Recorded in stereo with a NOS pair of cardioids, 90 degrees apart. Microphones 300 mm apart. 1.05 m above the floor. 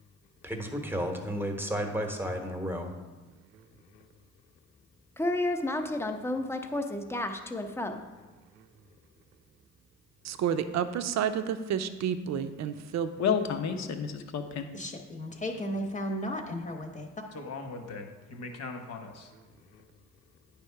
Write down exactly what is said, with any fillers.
Pigs were killed and laid side by side in a row. Couriers mounted on foam-flecked horses dashed to and fro. Score the upper side of the fish deeply and fill... Well, Tommy, said Missus Clubpin. The ship being taken, they found not in her what they thought. So long with it. You may count upon us.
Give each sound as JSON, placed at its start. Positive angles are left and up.
{"t": 0.4, "sound": "a man speaking", "azimuth_deg": -10, "distance_m": 1.0}
{"t": 5.2, "sound": "a woman speaking", "azimuth_deg": 10, "distance_m": 0.7}
{"t": 10.2, "sound": "a woman speaking", "azimuth_deg": -65, "distance_m": 0.5}
{"t": 13.2, "sound": "a man speaking", "azimuth_deg": 65, "distance_m": 0.9}
{"t": 14.7, "sound": "a woman speaking", "azimuth_deg": 25, "distance_m": 1.0}
{"t": 17.3, "sound": "a man speaking", "azimuth_deg": 55, "distance_m": 1.2}